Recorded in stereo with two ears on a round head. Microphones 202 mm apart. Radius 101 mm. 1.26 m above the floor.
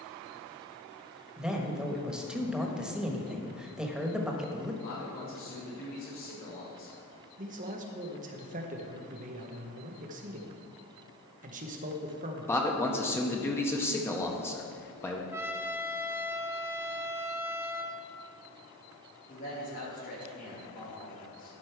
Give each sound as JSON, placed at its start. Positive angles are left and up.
{"t": 1.4, "sound": "a man speaking", "side_deg": -5, "distance_m": 1.1}
{"t": 4.8, "sound": "a man speaking", "side_deg": 60, "distance_m": 3.5}
{"t": 7.4, "sound": "a man speaking", "side_deg": -35, "distance_m": 1.0}
{"t": 12.5, "sound": "a man speaking", "side_deg": 10, "distance_m": 0.8}
{"t": 15.3, "sound": "a trumpet", "side_deg": -10, "distance_m": 0.7}
{"t": 19.3, "sound": "a man speaking", "side_deg": 35, "distance_m": 2.5}